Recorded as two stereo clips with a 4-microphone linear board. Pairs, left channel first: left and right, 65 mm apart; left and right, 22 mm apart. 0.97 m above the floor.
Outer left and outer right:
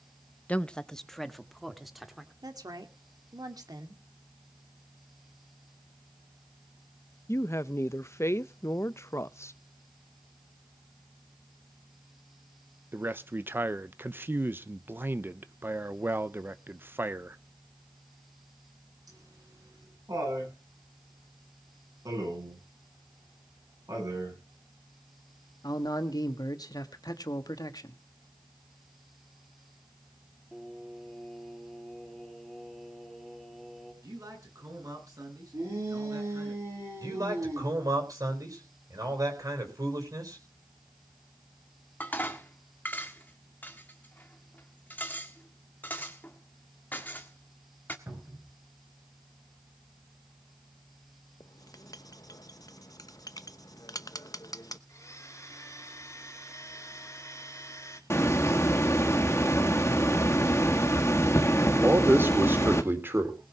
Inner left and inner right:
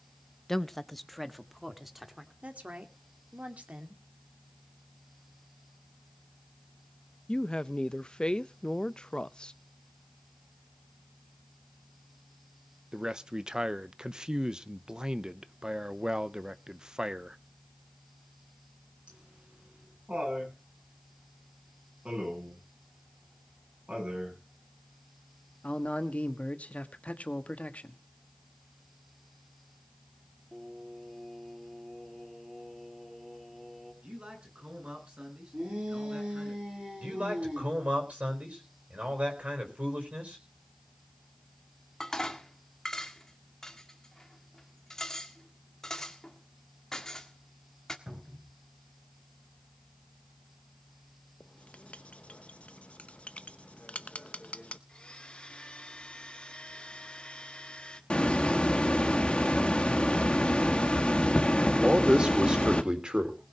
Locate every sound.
0.5 s a woman speaking: 20° left (ahead or behind), 0.6 m; by 2.3 s 5° right (ahead or behind), 2.5 m
2.4 s a woman speaking: 70° right (ahead or behind), 2.5 m
7.3 s a woman speaking: 40° left (ahead or behind), 0.5 m
12.9 s a man speaking: 35° right (ahead or behind), 0.7 m
19.1 s laughter: 60° right (ahead or behind), 9.5 m
25.6 s a man speaking: 75° left (ahead or behind), 1.5 m
30.5 s singing: centre (ahead or behind), 4.5 m
34.0 s a man speaking: 55° right (ahead or behind), 9.5 m
35.5 s a shout: 50° right (ahead or behind), 9.5 m
37.0 s a man speaking: 60° right (ahead or behind), 4 m
42.0 s dishes clattering: 25° left (ahead or behind), 1.7 m
48.1 s a cupboard door: 30° right (ahead or behind), 6.5 m
51.4 s writing: 65° left (ahead or behind), 0.8 m
54.9 s a blender: 45° left (ahead or behind), 3 m
58.1 s a hiss: 40° left (ahead or behind), 2.0 m
61.8 s a man speaking: 35° right (ahead or behind), 3.5 m